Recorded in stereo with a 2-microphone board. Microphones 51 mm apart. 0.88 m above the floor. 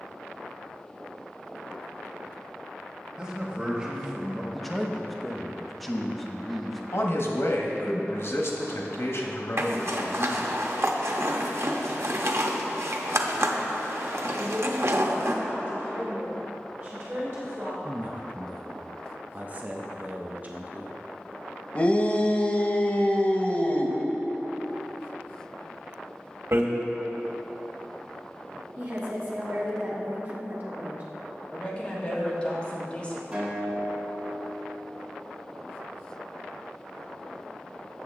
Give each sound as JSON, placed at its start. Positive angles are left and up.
{"t": 3.2, "sound": "a man speaking", "side_deg": -15, "distance_m": 1.4}
{"t": 4.5, "sound": "a man speaking", "side_deg": 0, "distance_m": 0.7}
{"t": 6.9, "sound": "a man speaking", "side_deg": 60, "distance_m": 1.1}
{"t": 9.6, "sound": "a zipper", "side_deg": -60, "distance_m": 0.7}
{"t": 14.3, "sound": "a woman speaking", "side_deg": -35, "distance_m": 3.0}
{"t": 17.8, "sound": "a man speaking", "side_deg": -30, "distance_m": 0.6}
{"t": 21.8, "sound": "a shout", "side_deg": 25, "distance_m": 0.7}
{"t": 26.5, "sound": "hammering", "side_deg": -65, "distance_m": 1.3}
{"t": 28.8, "sound": "a woman speaking", "side_deg": -40, "distance_m": 1.9}
{"t": 31.5, "sound": "a woman speaking", "side_deg": 25, "distance_m": 1.5}
{"t": 33.3, "sound": "a guitar", "side_deg": -25, "distance_m": 1.9}